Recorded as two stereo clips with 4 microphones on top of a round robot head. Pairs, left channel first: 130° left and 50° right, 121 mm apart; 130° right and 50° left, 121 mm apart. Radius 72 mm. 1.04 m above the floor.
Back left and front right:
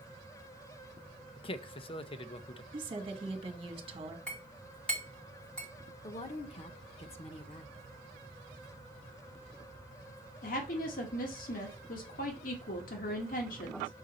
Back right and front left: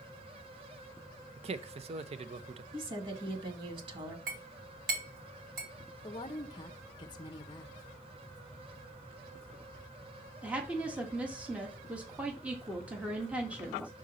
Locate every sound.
1.4 s a man speaking: 85° left, 0.5 m
2.7 s a woman speaking: straight ahead, 1.5 m
4.3 s a clink: 50° left, 2 m
6.0 s a woman speaking: 175° left, 0.6 m
10.4 s a woman speaking: 130° left, 1.1 m